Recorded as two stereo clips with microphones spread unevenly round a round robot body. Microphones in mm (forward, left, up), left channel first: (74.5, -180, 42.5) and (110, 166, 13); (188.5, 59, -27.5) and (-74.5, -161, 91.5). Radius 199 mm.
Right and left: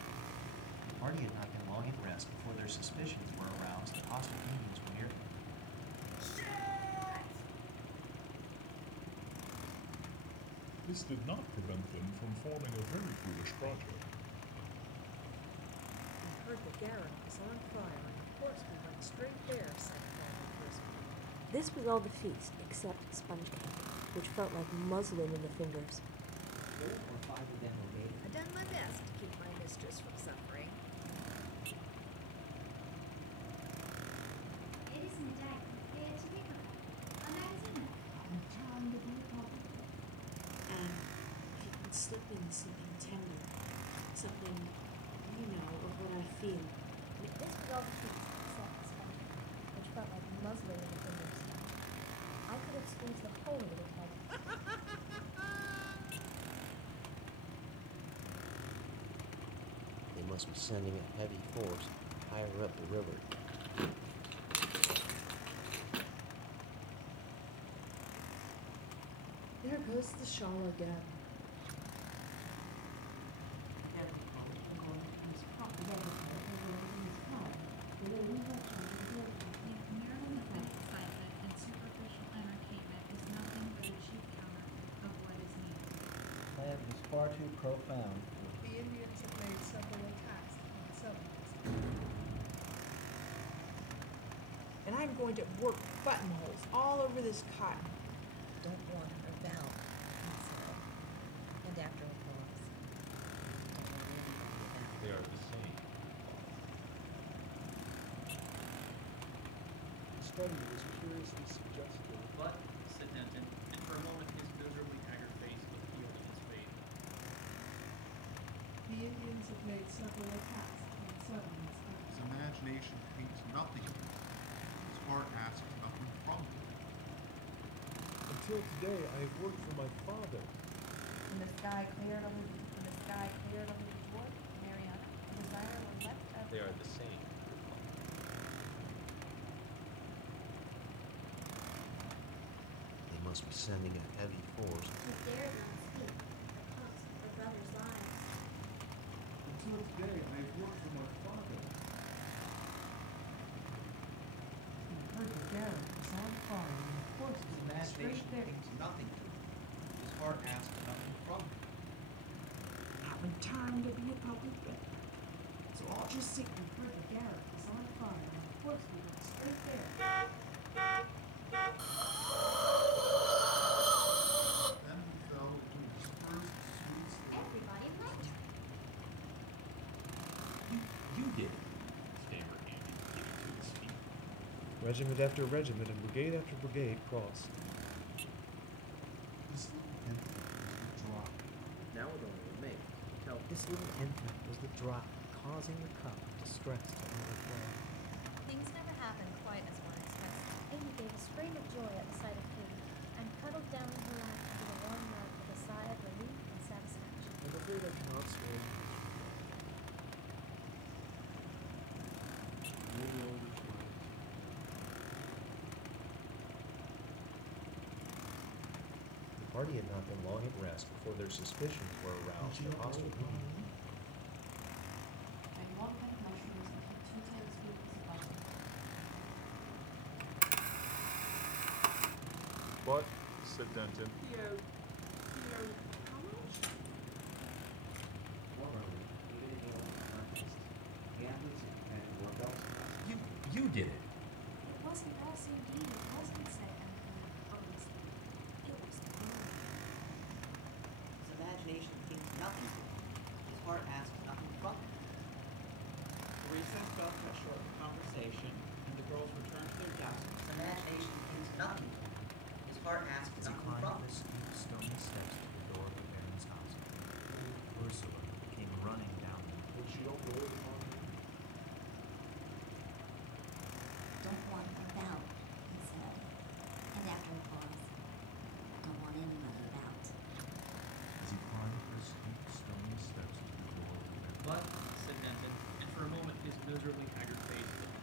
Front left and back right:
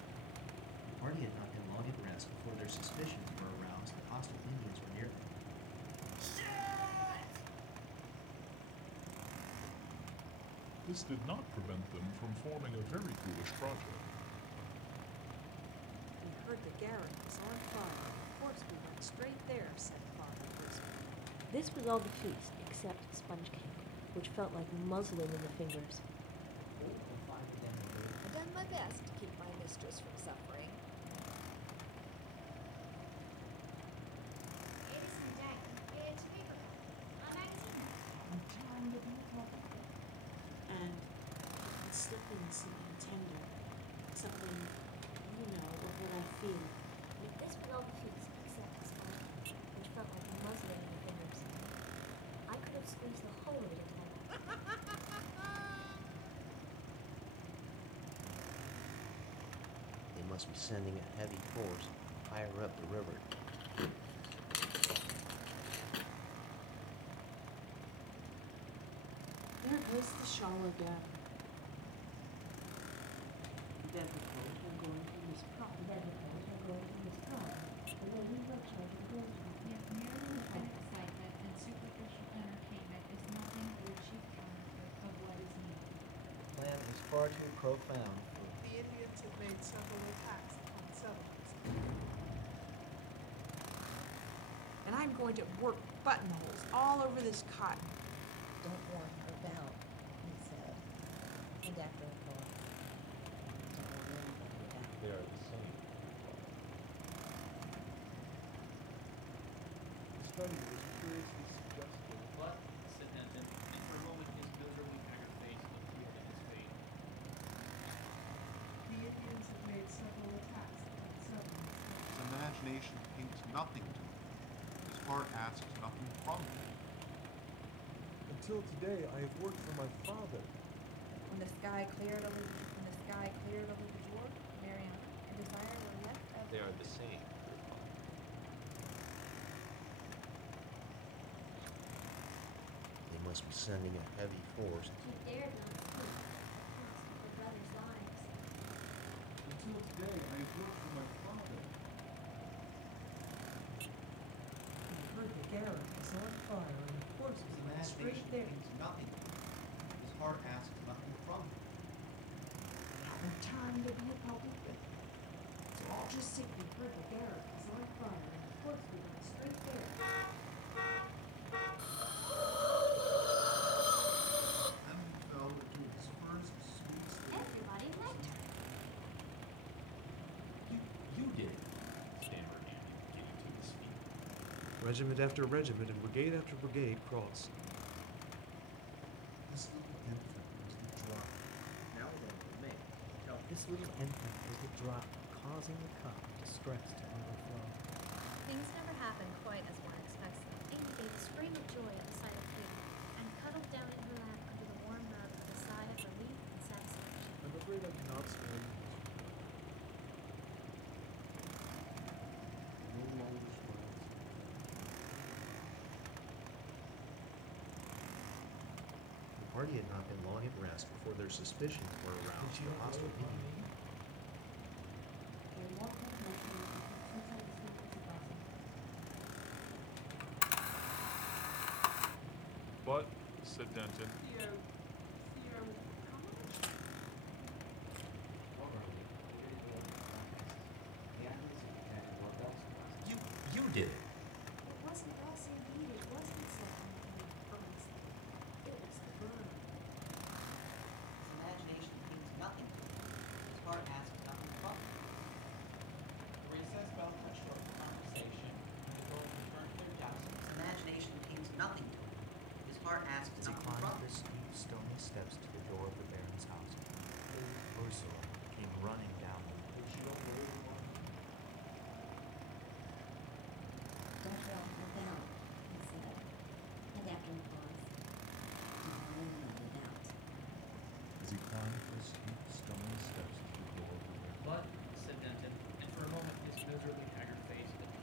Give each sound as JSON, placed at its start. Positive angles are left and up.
{"t": 0.8, "sound": "a man speaking", "azimuth_deg": 70, "distance_m": 2.5}
{"t": 6.2, "sound": "a shout", "azimuth_deg": -160, "distance_m": 5.0}
{"t": 10.8, "sound": "a man speaking", "azimuth_deg": -35, "distance_m": 1.9}
{"t": 16.2, "sound": "a woman speaking", "azimuth_deg": -135, "distance_m": 1.0}
{"t": 21.5, "sound": "a woman speaking", "azimuth_deg": 25, "distance_m": 0.9}
{"t": 26.8, "sound": "a man speaking", "azimuth_deg": 50, "distance_m": 7.0}
{"t": 28.2, "sound": "a woman speaking", "azimuth_deg": -45, "distance_m": 1.1}
{"t": 34.9, "sound": "a woman speaking", "azimuth_deg": -165, "distance_m": 5.5}
{"t": 38.1, "sound": "a woman speaking", "azimuth_deg": 165, "distance_m": 2.5}
{"t": 40.7, "sound": "a woman speaking", "azimuth_deg": -25, "distance_m": 3.5}
{"t": 47.4, "sound": "a woman speaking", "azimuth_deg": 160, "distance_m": 1.7}
{"t": 54.3, "sound": "laughter", "azimuth_deg": 5, "distance_m": 1.2}
{"t": 60.1, "sound": "a man speaking", "azimuth_deg": 70, "distance_m": 1.0}
{"t": 63.3, "sound": "keys jangling", "azimuth_deg": 0, "distance_m": 2.0}
{"t": 69.6, "sound": "a woman speaking", "azimuth_deg": -145, "distance_m": 1.3}
{"t": 73.8, "sound": "a woman speaking", "azimuth_deg": -90, "distance_m": 3.5}
{"t": 75.8, "sound": "a woman speaking", "azimuth_deg": 160, "distance_m": 3.0}
{"t": 79.6, "sound": "a woman speaking", "azimuth_deg": 145, "distance_m": 4.0}
{"t": 86.6, "sound": "a man speaking", "azimuth_deg": -170, "distance_m": 1.6}
{"t": 88.6, "sound": "a woman speaking", "azimuth_deg": -160, "distance_m": 1.9}
{"t": 91.7, "sound": "an explosion", "azimuth_deg": 35, "distance_m": 5.5}
{"t": 94.9, "sound": "a woman speaking", "azimuth_deg": -140, "distance_m": 0.9}
{"t": 98.6, "sound": "a woman speaking", "azimuth_deg": 120, "distance_m": 1.4}
{"t": 105.0, "sound": "a man speaking", "azimuth_deg": 125, "distance_m": 1.5}
{"t": 110.2, "sound": "a man speaking", "azimuth_deg": 85, "distance_m": 0.8}
{"t": 112.4, "sound": "a man speaking", "azimuth_deg": 70, "distance_m": 6.0}
{"t": 118.9, "sound": "a woman speaking", "azimuth_deg": 10, "distance_m": 8.0}
{"t": 122.1, "sound": "a man speaking", "azimuth_deg": -40, "distance_m": 2.5}
{"t": 128.3, "sound": "a man speaking", "azimuth_deg": -35, "distance_m": 1.2}
{"t": 131.3, "sound": "a woman speaking", "azimuth_deg": 180, "distance_m": 2.5}
{"t": 132.8, "sound": "a woman speaking", "azimuth_deg": -100, "distance_m": 1.9}
{"t": 136.5, "sound": "a man speaking", "azimuth_deg": -110, "distance_m": 0.9}
{"t": 143.1, "sound": "a man speaking", "azimuth_deg": -75, "distance_m": 1.4}
{"t": 145.0, "sound": "a woman speaking", "azimuth_deg": 75, "distance_m": 5.5}
{"t": 149.5, "sound": "a man speaking", "azimuth_deg": 155, "distance_m": 4.5}
{"t": 154.9, "sound": "a woman speaking", "azimuth_deg": 170, "distance_m": 2.5}
{"t": 157.4, "sound": "a man speaking", "azimuth_deg": 60, "distance_m": 7.0}
{"t": 163.0, "sound": "a woman speaking", "azimuth_deg": 40, "distance_m": 4.5}
{"t": 166.6, "sound": "a woman speaking", "azimuth_deg": 70, "distance_m": 3.0}
{"t": 170.0, "sound": "an alarm", "azimuth_deg": 15, "distance_m": 6.5}
{"t": 171.8, "sound": "a hiss", "azimuth_deg": -5, "distance_m": 3.0}
{"t": 174.8, "sound": "a man speaking", "azimuth_deg": -120, "distance_m": 4.5}
{"t": 177.3, "sound": "a woman speaking", "azimuth_deg": -120, "distance_m": 3.5}
{"t": 180.7, "sound": "a man speaking", "azimuth_deg": 40, "distance_m": 9.0}
{"t": 184.8, "sound": "a man speaking", "azimuth_deg": -140, "distance_m": 0.9}
{"t": 189.5, "sound": "a man speaking", "azimuth_deg": 160, "distance_m": 2.5}
{"t": 191.8, "sound": "a man speaking", "azimuth_deg": 0, "distance_m": 4.0}
{"t": 193.5, "sound": "a man speaking", "azimuth_deg": 0, "distance_m": 0.9}
{"t": 198.5, "sound": "a woman speaking", "azimuth_deg": -75, "distance_m": 1.8}
{"t": 200.7, "sound": "a woman speaking", "azimuth_deg": 160, "distance_m": 1.1}
{"t": 207.4, "sound": "a man speaking", "azimuth_deg": 115, "distance_m": 1.3}
{"t": 212.8, "sound": "a man speaking", "azimuth_deg": 175, "distance_m": 2.5}
{"t": 219.4, "sound": "a man speaking", "azimuth_deg": -155, "distance_m": 1.6}
{"t": 222.4, "sound": "a man speaking", "azimuth_deg": -175, "distance_m": 5.0}
{"t": 225.5, "sound": "a woman speaking", "azimuth_deg": 115, "distance_m": 2.5}
{"t": 230.2, "sound": "a camera shutter", "azimuth_deg": 15, "distance_m": 0.8}
{"t": 232.9, "sound": "a man speaking", "azimuth_deg": 45, "distance_m": 0.9}
{"t": 234.2, "sound": "a woman speaking", "azimuth_deg": 0, "distance_m": 5.0}
{"t": 236.5, "sound": "crushing", "azimuth_deg": -35, "distance_m": 2.5}
{"t": 238.6, "sound": "a man speaking", "azimuth_deg": 40, "distance_m": 6.0}
{"t": 243.0, "sound": "a man speaking", "azimuth_deg": -160, "distance_m": 2.0}
{"t": 244.7, "sound": "a woman speaking", "azimuth_deg": 70, "distance_m": 3.0}
{"t": 251.2, "sound": "a man speaking", "azimuth_deg": 35, "distance_m": 7.0}
{"t": 256.4, "sound": "a woman speaking", "azimuth_deg": 40, "distance_m": 9.0}
{"t": 260.4, "sound": "a man speaking", "azimuth_deg": -115, "distance_m": 6.0}
{"t": 263.4, "sound": "a man speaking", "azimuth_deg": -125, "distance_m": 1.6}
{"t": 269.7, "sound": "a man speaking", "azimuth_deg": 60, "distance_m": 8.5}
{"t": 274.2, "sound": "a woman speaking", "azimuth_deg": 100, "distance_m": 3.5}
{"t": 281.2, "sound": "a man speaking", "azimuth_deg": -65, "distance_m": 1.7}
{"t": 284.4, "sound": "a man speaking", "azimuth_deg": 55, "distance_m": 5.0}